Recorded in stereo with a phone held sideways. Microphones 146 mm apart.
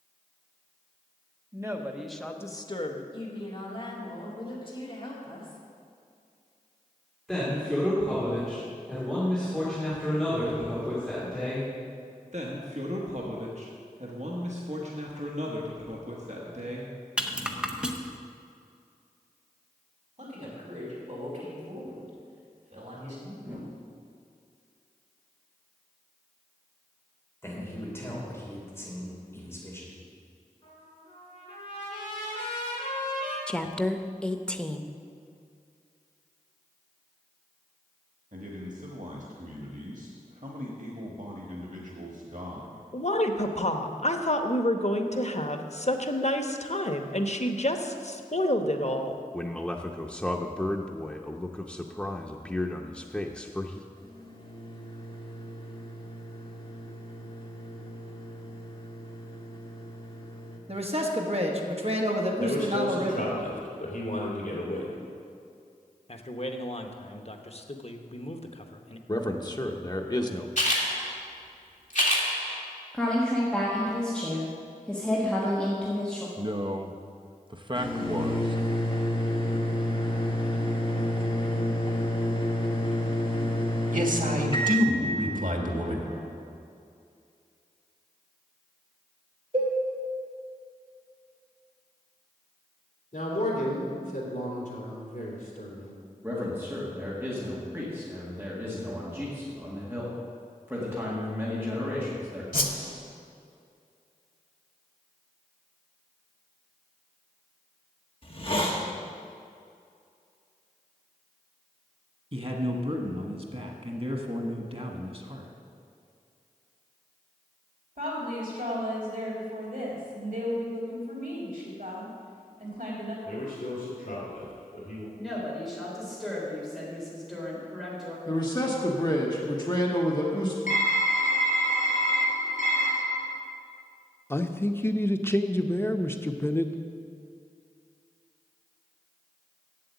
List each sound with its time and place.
1.5 s a woman speaking: 20° right (ahead or behind), 1.2 m; by 3.0 s 50° left (ahead or behind), 0.9 m
3.1 s a woman speaking: 35° left (ahead or behind), 2 m
7.3 s a man speaking: centre (ahead or behind), 2.5 m
12.3 s a man speaking: 50° right (ahead or behind), 1.2 m
17.2 s a rattle: 5° right (ahead or behind), 0.8 m
20.2 s a man speaking: 50° right (ahead or behind), 4 m
23.4 s a whoosh: 15° right (ahead or behind), 2 m
27.4 s a man speaking: 15° left (ahead or behind), 3 m
30.6 s a trumpet: 35° left (ahead or behind), 4.5 m
33.5 s a woman speaking: 5° left (ahead or behind), 0.6 m
38.3 s a man speaking: 60° right (ahead or behind), 1.3 m
42.9 s a woman speaking: 50° left (ahead or behind), 0.8 m
49.3 s a man speaking: 10° left (ahead or behind), 0.5 m
54.0 s a microwave: 35° left (ahead or behind), 1.3 m
60.7 s a man speaking: 45° right (ahead or behind), 1.3 m
62.4 s a man speaking: 70° left (ahead or behind), 3 m
66.1 s a man speaking: 45° left (ahead or behind), 0.8 m
69.1 s a man speaking: 30° left (ahead or behind), 0.7 m
70.6 s a camera shutter: 60° left (ahead or behind), 2 m
72.9 s a woman speaking: 5° left (ahead or behind), 1.4 m
76.4 s a man speaking: 35° right (ahead or behind), 0.6 m
77.8 s a microwave: 35° left (ahead or behind), 1.3 m
83.9 s a man speaking: 65° right (ahead or behind), 1.5 m
89.5 s a cowbell: 45° right (ahead or behind), 4 m
93.1 s a man speaking: 65° left (ahead or behind), 2.5 m
96.2 s a man speaking: 15° right (ahead or behind), 1.8 m
102.5 s a whoosh: 70° left (ahead or behind), 1.3 m
108.2 s a hiss: 40° left (ahead or behind), 1.2 m
112.3 s a man speaking: 40° right (ahead or behind), 1.4 m
118.0 s a woman speaking: 70° right (ahead or behind), 3 m
123.2 s a man speaking: 60° left (ahead or behind), 2.5 m
125.2 s a woman speaking: centre (ahead or behind), 4 m
128.3 s a man speaking: 30° left (ahead or behind), 1.0 m
130.7 s typing on a keyboard: 65° left (ahead or behind), 3 m
134.3 s a man speaking: 15° left (ahead or behind), 0.6 m